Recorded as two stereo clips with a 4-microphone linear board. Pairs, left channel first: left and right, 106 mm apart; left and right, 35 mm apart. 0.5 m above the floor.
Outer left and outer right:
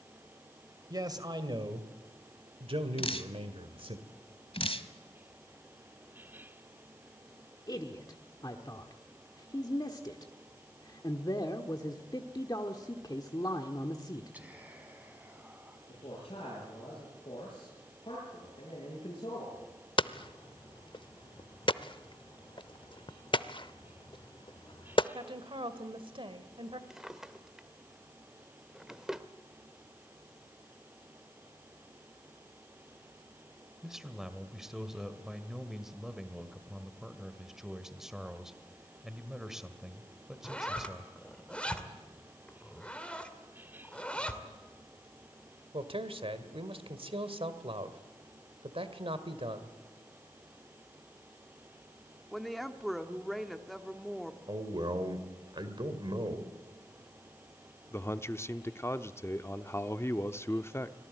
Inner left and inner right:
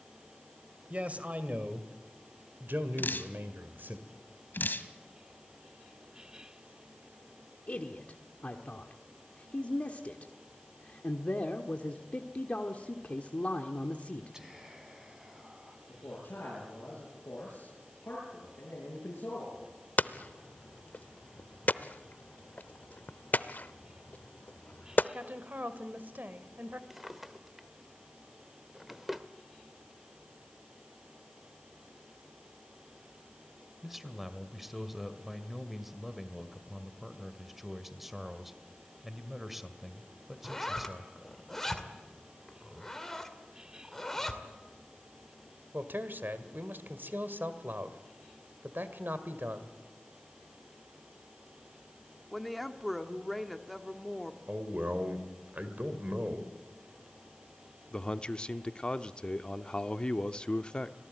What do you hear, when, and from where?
0.9 s a man speaking: 40° right (ahead or behind), 2 m; by 4.0 s 60° right (ahead or behind), 1.8 m
3.0 s dripping: 65° left (ahead or behind), 1.4 m
7.7 s a man speaking: 40° left (ahead or behind), 1.3 m
14.3 s whispering: 15° right (ahead or behind), 4 m
15.9 s a man speaking: 50° left (ahead or behind), 8 m
20.0 s hammering: 50° left (ahead or behind), 0.7 m
25.1 s a woman speaking: 55° right (ahead or behind), 1.8 m
26.9 s a drawer: 5° right (ahead or behind), 1.1 m
33.8 s a man speaking: 5° right (ahead or behind), 1.7 m
40.4 s a zipper: 10° left (ahead or behind), 2 m
45.7 s a man speaking: 60° right (ahead or behind), 1.9 m
52.3 s a woman speaking: centre (ahead or behind), 1.2 m
54.5 s a man speaking: 45° right (ahead or behind), 2.5 m
57.9 s a man speaking: 25° left (ahead or behind), 0.7 m